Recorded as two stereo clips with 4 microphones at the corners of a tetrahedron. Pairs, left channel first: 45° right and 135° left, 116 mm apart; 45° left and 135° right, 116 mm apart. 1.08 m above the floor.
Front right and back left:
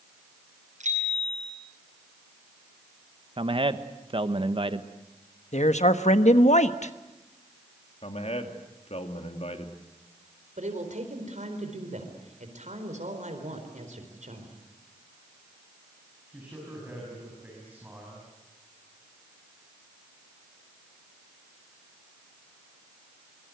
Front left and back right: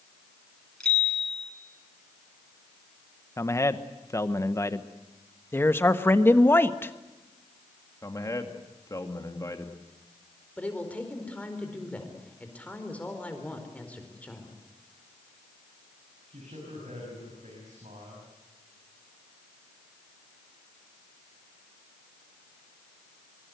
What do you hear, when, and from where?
0.8 s a bicycle bell: 130° left, 8.5 m
3.4 s a man speaking: 105° left, 1.2 m
5.5 s a man speaking: 25° right, 1.2 m
8.0 s a man speaking: 15° right, 2.5 m
10.6 s a woman speaking: 125° left, 4.5 m
16.3 s a man speaking: 150° right, 7 m